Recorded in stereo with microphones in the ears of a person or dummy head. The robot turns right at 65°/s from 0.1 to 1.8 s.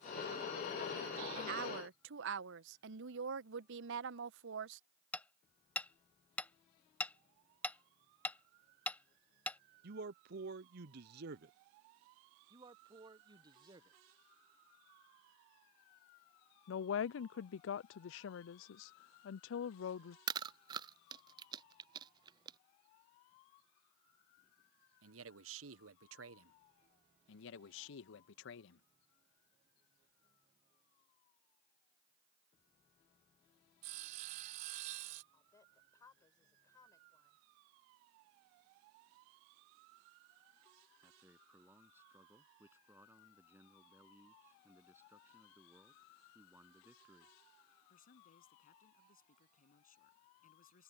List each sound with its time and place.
1.4 s a woman speaking: 50° right (ahead or behind); by 4.8 s 75° right (ahead or behind)
5.1 s hammering: 10° left (ahead or behind)
9.8 s a man speaking: 60° right (ahead or behind)
12.5 s a man speaking: 25° right (ahead or behind)
16.7 s a woman speaking: 85° left
20.3 s chewing: 25° right (ahead or behind)
25.0 s a man speaking: 90° right
27.3 s a man speaking: 80° left
33.8 s sawing: 45° right (ahead or behind)
35.3 s a woman speaking: 20° left (ahead or behind)
41.0 s a man speaking: 15° right (ahead or behind)
47.9 s a man speaking: 50° left (ahead or behind)